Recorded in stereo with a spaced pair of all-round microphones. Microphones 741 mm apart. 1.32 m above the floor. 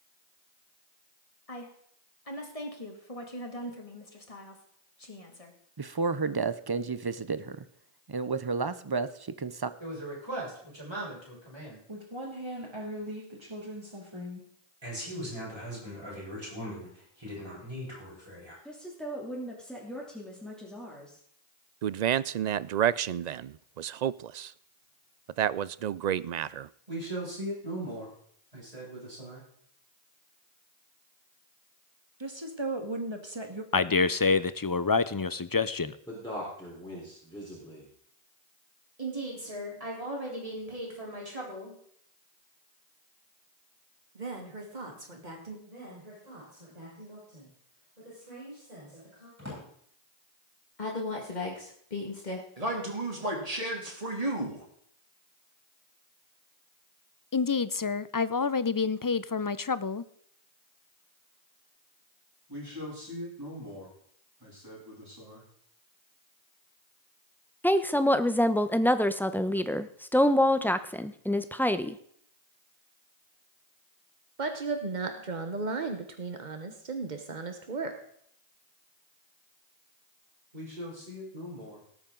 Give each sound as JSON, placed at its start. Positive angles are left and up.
{"t": 1.5, "sound": "a woman speaking", "side_deg": 50, "distance_m": 2.5}
{"t": 5.8, "sound": "a man speaking", "side_deg": -35, "distance_m": 0.6}
{"t": 9.8, "sound": "a man speaking", "side_deg": -35, "distance_m": 6.0}
{"t": 11.9, "sound": "a woman speaking", "side_deg": -40, "distance_m": 3.0}
{"t": 14.8, "sound": "a man speaking", "side_deg": -35, "distance_m": 9.5}
{"t": 18.6, "sound": "a woman speaking", "side_deg": 0, "distance_m": 2.5}
{"t": 21.8, "sound": "a man speaking", "side_deg": -65, "distance_m": 0.6}
{"t": 26.9, "sound": "a man speaking", "side_deg": -60, "distance_m": 7.5}
{"t": 32.2, "sound": "a woman speaking", "side_deg": -35, "distance_m": 1.9}
{"t": 33.7, "sound": "a man speaking", "side_deg": 30, "distance_m": 0.6}
{"t": 36.1, "sound": "a man speaking", "side_deg": 5, "distance_m": 4.0}
{"t": 39.0, "sound": "a woman speaking", "side_deg": -55, "distance_m": 4.0}
{"t": 44.1, "sound": "a woman speaking", "side_deg": -80, "distance_m": 3.0}
{"t": 45.7, "sound": "a woman speaking", "side_deg": -65, "distance_m": 5.5}
{"t": 49.4, "sound": "a drawer", "side_deg": -20, "distance_m": 8.0}
{"t": 50.8, "sound": "a woman speaking", "side_deg": 75, "distance_m": 2.0}
{"t": 52.6, "sound": "a man speaking", "side_deg": -55, "distance_m": 3.0}
{"t": 57.3, "sound": "a woman speaking", "side_deg": 30, "distance_m": 0.5}
{"t": 62.5, "sound": "a man speaking", "side_deg": -30, "distance_m": 9.5}
{"t": 67.6, "sound": "a woman speaking", "side_deg": 5, "distance_m": 0.7}
{"t": 74.4, "sound": "a woman speaking", "side_deg": -80, "distance_m": 1.3}
{"t": 80.5, "sound": "a man speaking", "side_deg": -75, "distance_m": 4.0}